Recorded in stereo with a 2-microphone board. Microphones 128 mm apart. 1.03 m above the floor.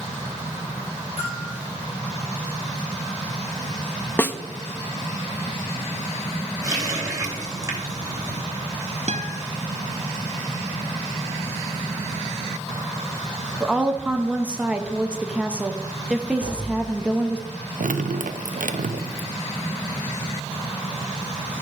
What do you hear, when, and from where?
1.2 s a bell: 45° left (ahead or behind), 5 m
4.2 s a snare drum: 15° left (ahead or behind), 0.6 m
6.6 s a running tap: 25° right (ahead or behind), 3 m
9.1 s a guitar: 70° right (ahead or behind), 0.9 m
13.6 s a woman speaking: 10° right (ahead or behind), 1.0 m
16.4 s tapping: 65° left (ahead or behind), 4 m
17.8 s dripping: 85° right, 0.6 m